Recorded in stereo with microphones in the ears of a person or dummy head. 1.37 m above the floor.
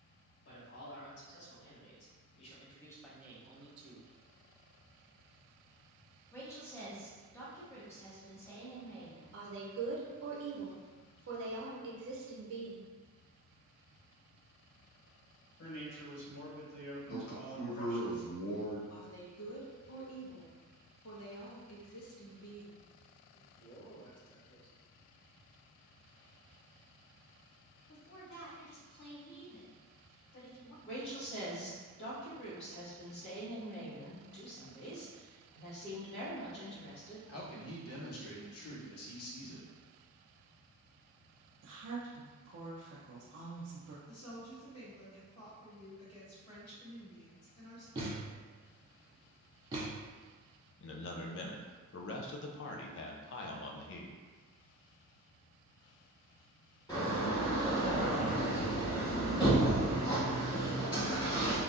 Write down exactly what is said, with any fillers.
But of all our unsuccessful candidates, we shall introduce by name only two. Rachel says Doctor Bruce has been staying in Maine. Are they good or evil? For they are existing beings. Her nature was morbidly open to all impressions. Are they good or evil? For they are existing beings. Whoa, that's tempting. Before that, you're just plain heathen. But if you want... Rachel says Doctor Bruce has been staying in Maine two Sundays and has seemed very much interested. How can he demonstrate the truth as he sees it? Hartman poured Freckles almonds and bur- The soldiers of England have fought for you against French and Indians and are... In another minute, the rest of the party had piled on the heap.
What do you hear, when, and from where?
0.5 s a man speaking: 65° left (ahead or behind), 1.8 m; by 4.1 s 45° right (ahead or behind), 0.8 m
6.3 s a woman speaking: 10° left (ahead or behind), 1.0 m
9.3 s a woman speaking: 70° right (ahead or behind), 0.7 m
15.6 s a man speaking: 65° left (ahead or behind), 1.1 m
17.1 s a man speaking: 60° left (ahead or behind), 1.1 m
18.9 s a woman speaking: 65° left (ahead or behind), 0.7 m
23.3 s a man speaking: 35° left (ahead or behind), 1.4 m
27.9 s a woman speaking: 70° left (ahead or behind), 1.0 m
30.9 s a woman speaking: 65° left (ahead or behind), 1.7 m
37.3 s a man speaking: 85° left, 1.1 m
41.6 s a woman speaking: 60° right (ahead or behind), 0.5 m
44.1 s a woman speaking: 35° left (ahead or behind), 1.8 m
48.0 s a thud: 15° right (ahead or behind), 1.2 m
50.8 s a man speaking: 70° left (ahead or behind), 0.5 m
56.9 s a door slam: 20° left (ahead or behind), 1.6 m